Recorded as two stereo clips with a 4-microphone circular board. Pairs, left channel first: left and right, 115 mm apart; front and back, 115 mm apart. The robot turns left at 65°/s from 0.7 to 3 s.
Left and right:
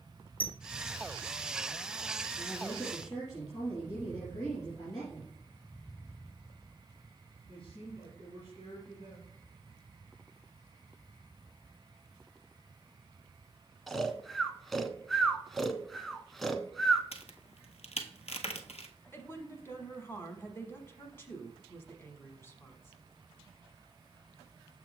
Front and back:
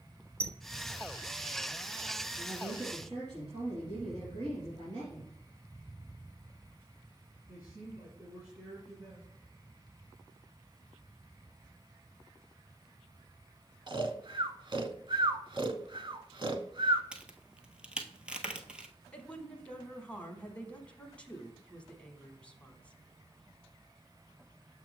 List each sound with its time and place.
0.4 s a squeak: 165° left, 0.5 m
2.4 s a woman speaking: 175° right, 3.5 m; by 5.3 s 145° left, 3.5 m
7.5 s a man speaking: 115° left, 3 m
13.9 s snoring: straight behind, 0.6 m
17.1 s a crack: 100° left, 0.8 m
19.1 s a woman speaking: 65° left, 1.0 m